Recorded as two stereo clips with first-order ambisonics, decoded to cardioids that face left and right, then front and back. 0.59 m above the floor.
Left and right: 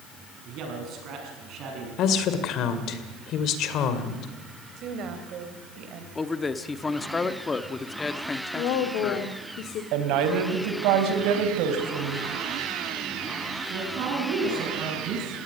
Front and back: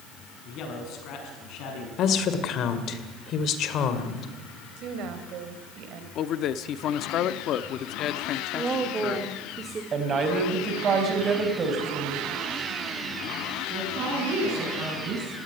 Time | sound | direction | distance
0.5 | a man speaking | 45° right | 5.5 m
2.0 | a woman speaking | 50° left | 2 m
4.8 | a woman speaking | 140° right | 3 m
6.2 | a man speaking | 20° left | 0.8 m
8.6 | a woman speaking | 110° left | 1.4 m
9.9 | a woman speaking | 115° right | 3.5 m
13.7 | a woman speaking | 130° right | 5.5 m